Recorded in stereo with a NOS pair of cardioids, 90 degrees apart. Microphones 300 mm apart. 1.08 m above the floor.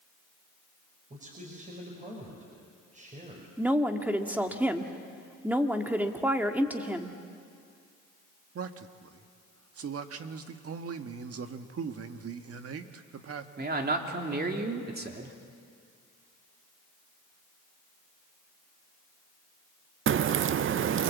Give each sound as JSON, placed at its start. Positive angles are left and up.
{"t": 1.1, "sound": "a man speaking", "azimuth_deg": -25, "distance_m": 5.5}
{"t": 3.6, "sound": "a woman speaking", "azimuth_deg": -5, "distance_m": 2.0}
{"t": 8.6, "sound": "a man speaking", "azimuth_deg": -50, "distance_m": 1.7}
{"t": 13.6, "sound": "a man speaking", "azimuth_deg": -30, "distance_m": 3.0}
{"t": 20.1, "sound": "a crack", "azimuth_deg": -45, "distance_m": 0.6}